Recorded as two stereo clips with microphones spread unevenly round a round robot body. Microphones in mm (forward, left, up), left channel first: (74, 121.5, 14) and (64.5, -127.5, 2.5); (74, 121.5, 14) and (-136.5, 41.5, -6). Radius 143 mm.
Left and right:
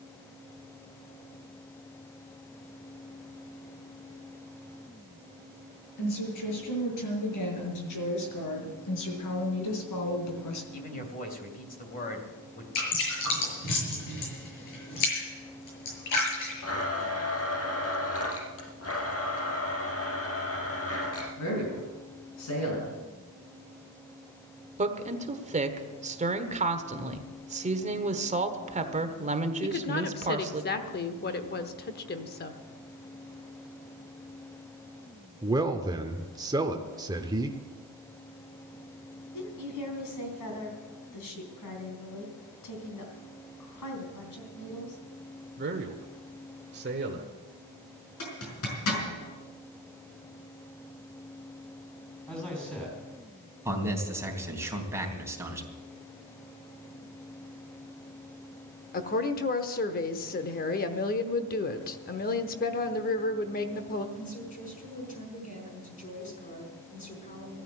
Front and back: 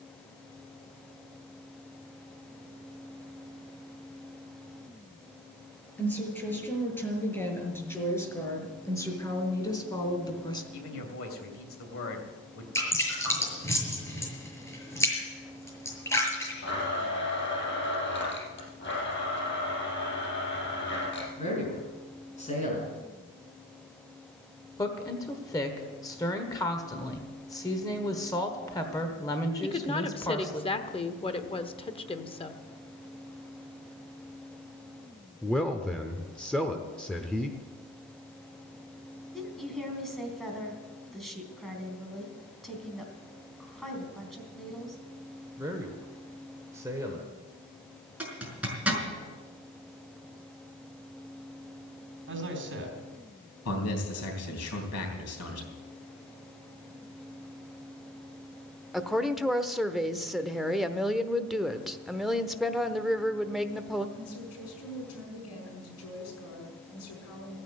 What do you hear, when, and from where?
6.0 s a woman speaking: 105° left, 7 m; by 10.6 s 90° left, 3.5 m
10.7 s a man speaking: 35° left, 3 m
12.8 s dripping: 100° left, 6.5 m
16.6 s a blender: 60° left, 5 m
21.4 s a man speaking: 80° left, 5.5 m
24.8 s a woman speaking: 55° right, 1.3 m
29.6 s a woman speaking: 80° left, 1.1 m
35.4 s a man speaking: 75° right, 0.7 m
39.3 s a woman speaking: 110° left, 3.5 m
45.6 s a man speaking: 90° right, 1.1 m
48.2 s a zipper: 115° left, 5.5 m
52.3 s a man speaking: 175° left, 4 m
53.6 s a man speaking: 15° right, 3.5 m
58.9 s a woman speaking: 120° left, 1.0 m
64.2 s a woman speaking: 30° left, 5.5 m